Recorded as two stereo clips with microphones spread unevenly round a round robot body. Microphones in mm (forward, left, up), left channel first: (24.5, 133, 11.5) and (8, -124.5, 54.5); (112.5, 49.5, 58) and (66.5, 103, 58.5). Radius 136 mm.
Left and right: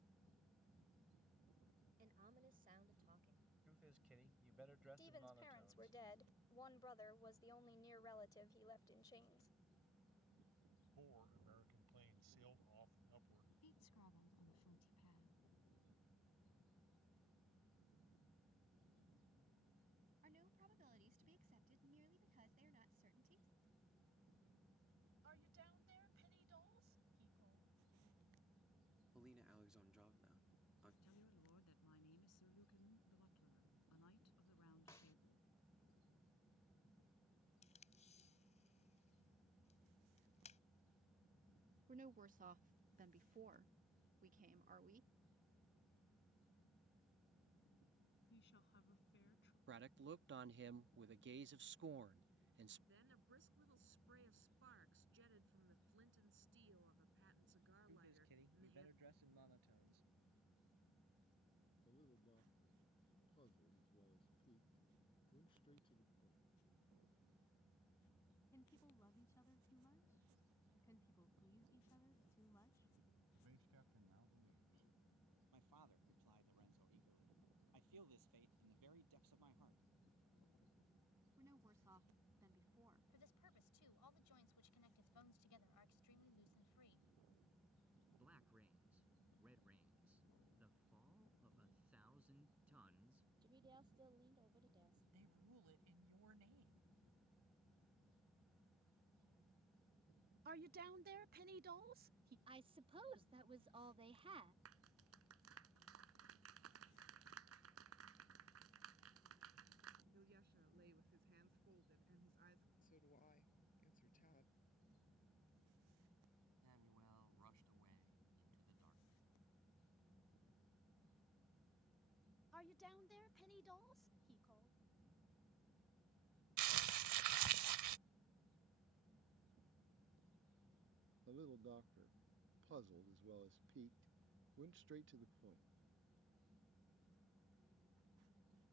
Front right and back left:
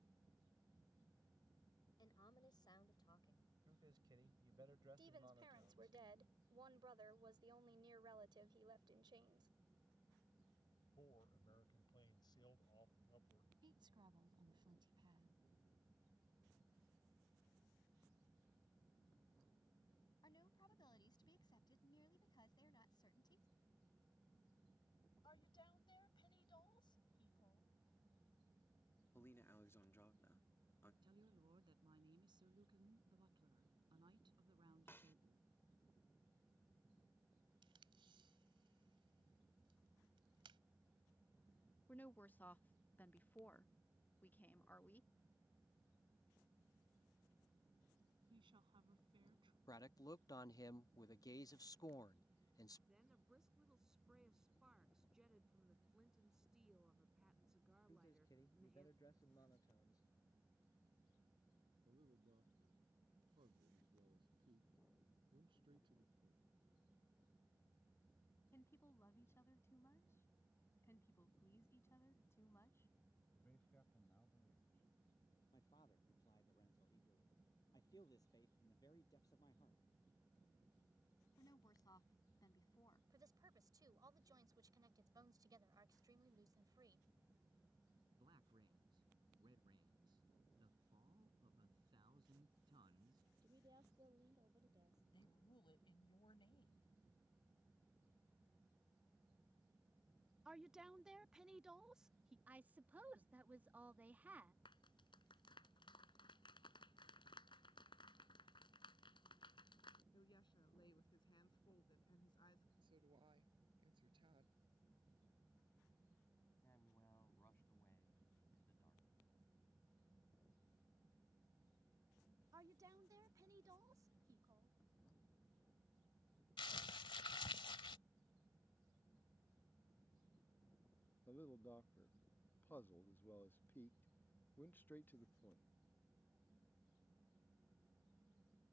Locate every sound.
2.0 s a woman speaking: 30° right
3.7 s a man speaking: straight behind
5.0 s a woman speaking: 160° left
11.0 s a man speaking: 90° right
13.6 s a woman speaking: 120° left
20.2 s a woman speaking: 30° right
25.2 s a woman speaking: 50° right
29.1 s a man speaking: straight ahead
31.0 s a woman speaking: 120° left
34.9 s a snare drum: 10° left
37.6 s tape being pulled: 155° left
41.9 s a woman speaking: 55° right
48.3 s a woman speaking: 140° left
49.7 s a man speaking: 45° right
52.9 s a woman speaking: 145° right
57.9 s a man speaking: 110° right
61.9 s a man speaking: 160° left
68.5 s a woman speaking: 5° left
73.3 s a man speaking: 130° right
75.5 s a man speaking: 110° right
81.4 s a woman speaking: 15° right
83.1 s a woman speaking: 100° left
88.2 s a man speaking: straight behind
93.4 s a woman speaking: 170° right
95.1 s a man speaking: 65° right
100.5 s a woman speaking: 150° right
102.5 s a woman speaking: 165° right
104.7 s a clap: 55° right
110.1 s a woman speaking: 40° right
112.8 s a woman speaking: 150° left
116.6 s a man speaking: 125° right
122.5 s a woman speaking: 170° left
126.6 s crumpling: 75° right
131.3 s a man speaking: 85° right